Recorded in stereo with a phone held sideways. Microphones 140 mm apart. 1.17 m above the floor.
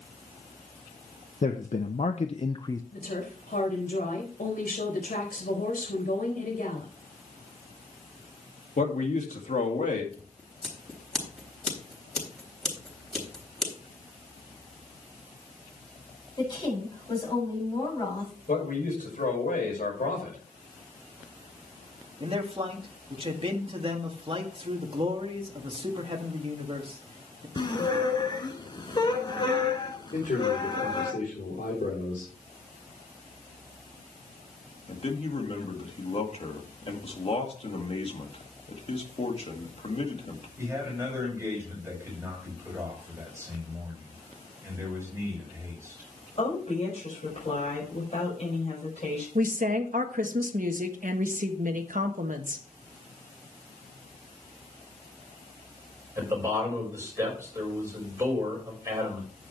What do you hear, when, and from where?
1.4 s a man speaking: 60° left (ahead or behind), 1.1 m; by 2.8 s 20° left (ahead or behind), 0.7 m
2.9 s a woman speaking: 80° left, 4.5 m
8.8 s a man speaking: 65° left (ahead or behind), 2.5 m
10.1 s scissors: 5° left (ahead or behind), 3.5 m
16.4 s a woman speaking: 30° left (ahead or behind), 7 m
18.5 s a man speaking: 80° left, 6 m
22.2 s a man speaking: 40° right (ahead or behind), 1.9 m
27.6 s a squeak: 30° left (ahead or behind), 1.4 m
30.1 s a man speaking: 80° left, 4 m
34.9 s a man speaking: 45° left (ahead or behind), 2 m
40.6 s a man speaking: 20° right (ahead or behind), 5.5 m
46.4 s a woman speaking: 45° left (ahead or behind), 6 m
49.4 s a woman speaking: 70° right (ahead or behind), 1.3 m
56.2 s a man speaking: 20° right (ahead or behind), 5.5 m